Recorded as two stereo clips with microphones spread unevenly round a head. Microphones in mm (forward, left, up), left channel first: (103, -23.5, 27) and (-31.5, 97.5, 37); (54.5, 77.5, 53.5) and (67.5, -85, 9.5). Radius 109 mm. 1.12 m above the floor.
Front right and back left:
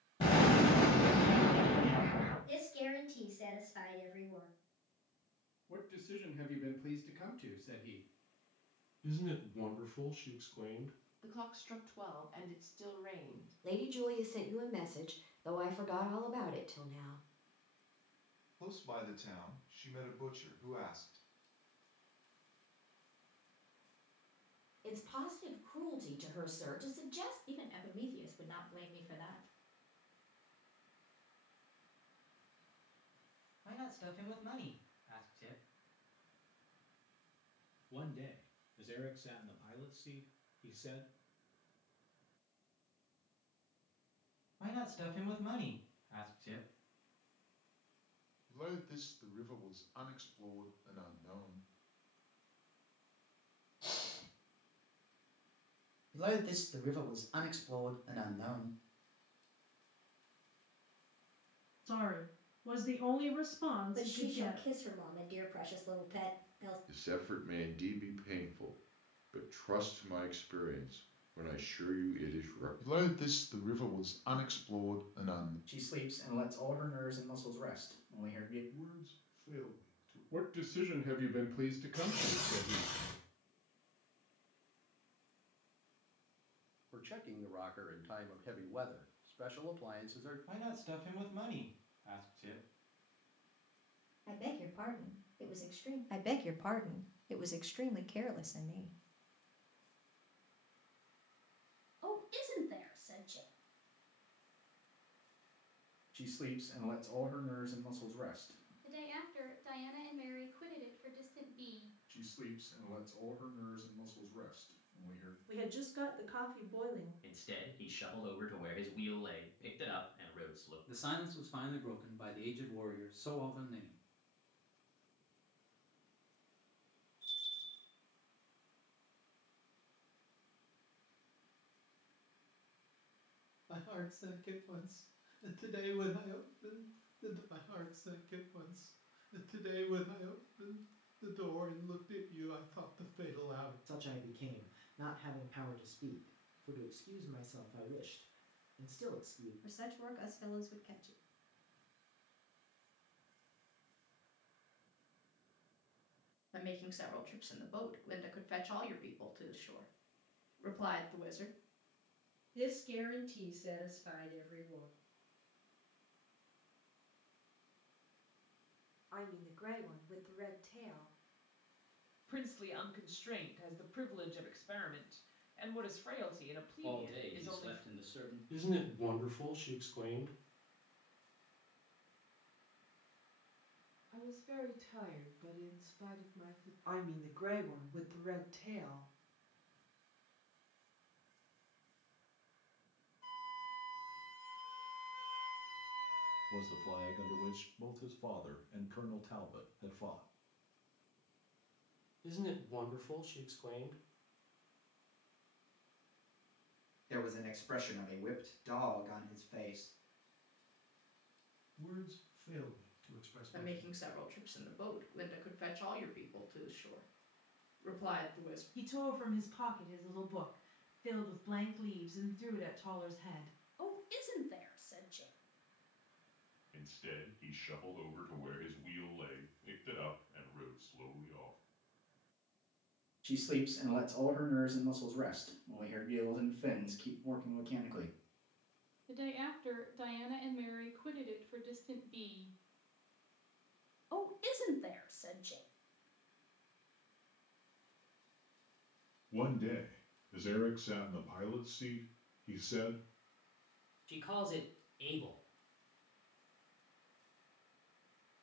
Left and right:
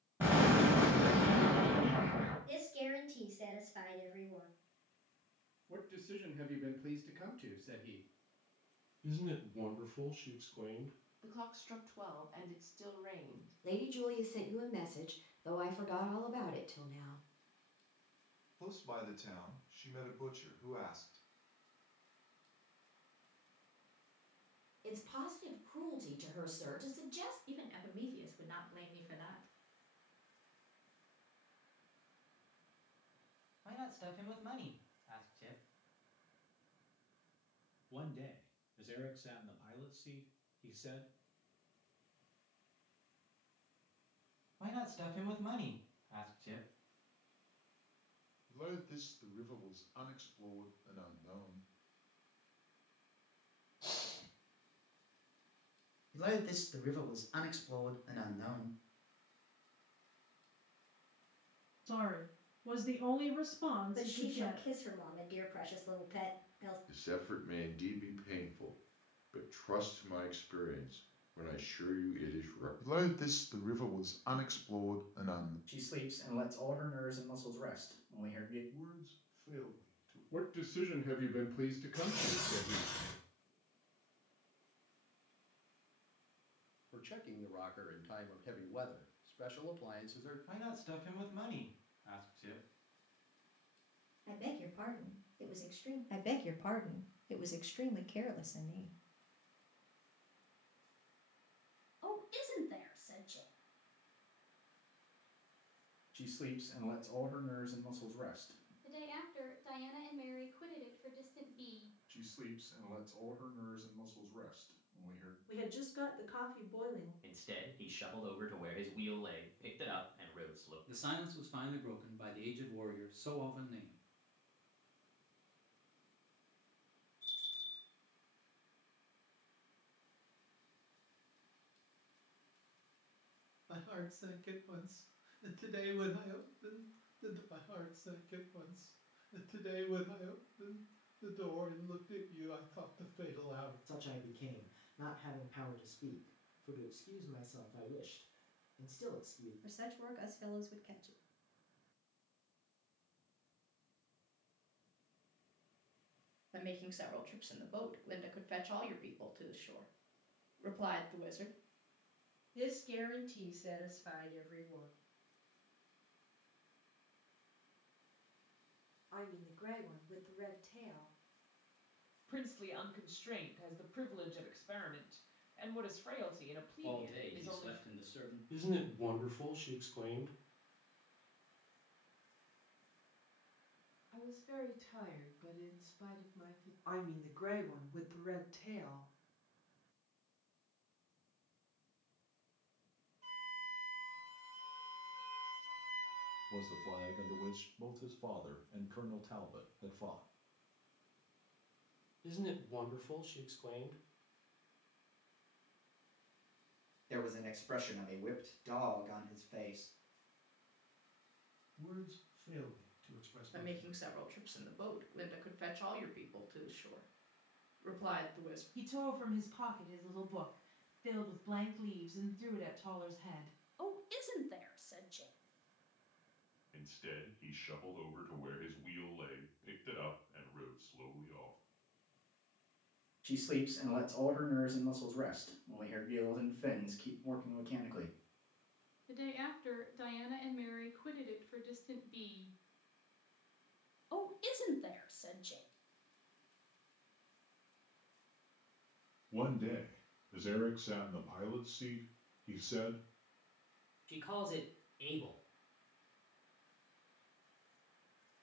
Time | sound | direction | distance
0.2 | an explosion | 5° left | 1.1 m
2.5 | a woman speaking | 55° right | 1.4 m
5.7 | a man speaking | 75° right | 1.1 m
9.0 | a man speaking | 55° right | 1.4 m
11.2 | a woman speaking | 115° right | 0.7 m
13.6 | a woman speaking | 50° left | 0.8 m
18.6 | a man speaking | 20° left | 1.2 m
24.8 | a woman speaking | 140° right | 0.7 m
27.5 | a woman speaking | 115° right | 0.7 m
33.6 | a man speaking | 5° right | 1.2 m
37.9 | a man speaking | 10° left | 1.3 m
44.6 | a man speaking | 50° right | 1.5 m
48.5 | a man speaking | 40° left | 0.9 m
53.8 | breathing | 25° left | 0.6 m
56.1 | a man speaking | 75° left | 0.8 m
61.9 | a woman speaking | 50° right | 1.5 m
64.0 | a woman speaking | 110° left | 0.7 m
66.9 | a man speaking | 110° left | 0.5 m
72.8 | a man speaking | 15° left | 0.5 m
75.7 | a man speaking | 15° left | 1.3 m
78.7 | a man speaking | 20° right | 1.3 m
80.3 | a man speaking | 105° left | 0.9 m
81.9 | tearing paper | 10° left | 1.3 m
86.9 | a man speaking | 60° left | 0.5 m
90.5 | a man speaking | 85° left | 0.8 m
94.3 | a woman speaking | 130° right | 0.8 m
96.1 | a woman speaking | 45° left | 0.5 m
102.0 | a woman speaking | 115° left | 1.0 m
106.1 | a man speaking | 40° left | 0.6 m
108.8 | a woman speaking | 165° left | 0.6 m
112.1 | a man speaking | 10° right | 1.4 m
115.5 | a woman speaking | 125° left | 0.7 m
117.2 | a man speaking | 10° right | 0.7 m
120.9 | a man speaking | 120° right | 0.6 m
127.2 | a bell | 135° right | 1.0 m
133.7 | a man speaking | 110° right | 0.6 m
137.5 | a man speaking | 165° left | 0.5 m
143.9 | a man speaking | 120° left | 0.5 m
149.6 | a woman speaking | 55° right | 0.7 m
156.5 | a woman speaking | 55° right | 0.7 m
162.6 | a woman speaking | 170° right | 0.8 m
169.1 | a woman speaking | 40° left | 0.9 m
172.3 | a woman speaking | 15° left | 1.3 m
176.8 | a man speaking | 105° left | 0.7 m
178.5 | a man speaking | 15° left | 0.8 m
184.1 | a woman speaking | 115° left | 0.9 m
186.8 | a woman speaking | 130° left | 0.6 m
193.2 | a flute | 35° right | 0.7 m
196.5 | a man speaking | 30° right | 0.7 m
202.2 | a man speaking | 30° left | 0.8 m
207.1 | a man speaking | 60° right | 1.3 m
211.8 | a man speaking | 50° right | 1.5 m
213.5 | a woman speaking | 90° right | 0.7 m
218.8 | a woman speaking | 45° right | 1.5 m
223.8 | a woman speaking | straight ahead | 0.6 m
226.7 | a man speaking | 15° left | 1.3 m
233.2 | a man speaking | 170° right | 0.8 m
239.1 | a woman speaking | 80° left | 0.7 m
244.1 | a woman speaking | 30° left | 0.6 m
249.3 | a man speaking | 15° right | 0.8 m
254.1 | a man speaking | 10° left | 1.2 m